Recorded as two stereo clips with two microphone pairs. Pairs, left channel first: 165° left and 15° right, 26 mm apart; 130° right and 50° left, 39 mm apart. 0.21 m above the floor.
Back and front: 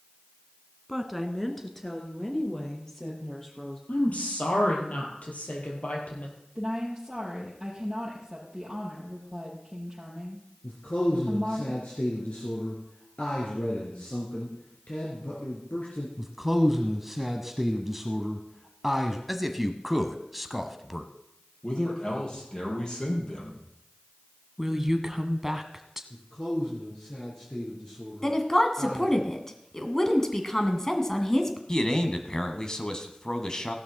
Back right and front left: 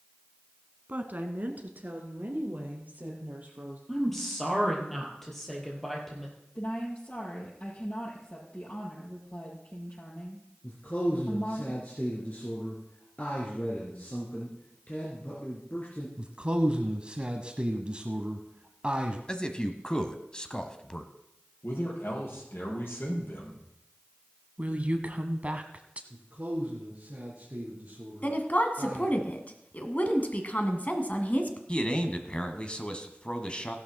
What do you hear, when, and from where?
0.9 s a woman speaking: 65° left, 1.3 m; by 3.8 s 95° left, 5.5 m
3.9 s a woman speaking: 145° left, 4.5 m
6.5 s a woman speaking: 90° right, 4.5 m
10.6 s a man speaking: 175° right, 3 m
16.2 s a man speaking: 65° left, 1.1 m
19.3 s a man speaking: 105° right, 1.1 m
21.6 s a man speaking: 140° right, 5.5 m
24.6 s a woman speaking: 55° left, 1.3 m
26.1 s a man speaking: 100° left, 4 m
28.2 s a woman speaking: 135° right, 1.6 m
31.7 s a man speaking: 165° right, 1.3 m